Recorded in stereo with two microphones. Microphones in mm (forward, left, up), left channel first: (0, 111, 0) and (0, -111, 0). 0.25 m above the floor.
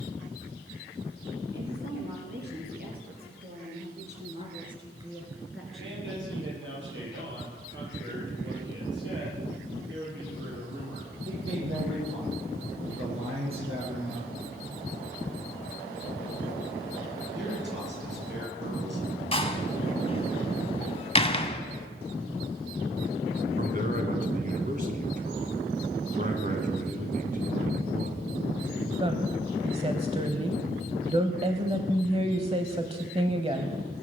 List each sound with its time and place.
1.5 s a woman speaking: 55° right (ahead or behind), 6.5 m; by 6.1 s 10° left (ahead or behind), 3 m
5.8 s a man speaking: 55° right (ahead or behind), 7.5 m
11.2 s a man speaking: 70° right (ahead or behind), 7.5 m
17.3 s a man speaking: 55° right (ahead or behind), 7 m
19.3 s a door slam: 25° left (ahead or behind), 1.0 m
23.6 s a man speaking: 40° right (ahead or behind), 2.5 m
29.0 s a woman speaking: 25° right (ahead or behind), 1.0 m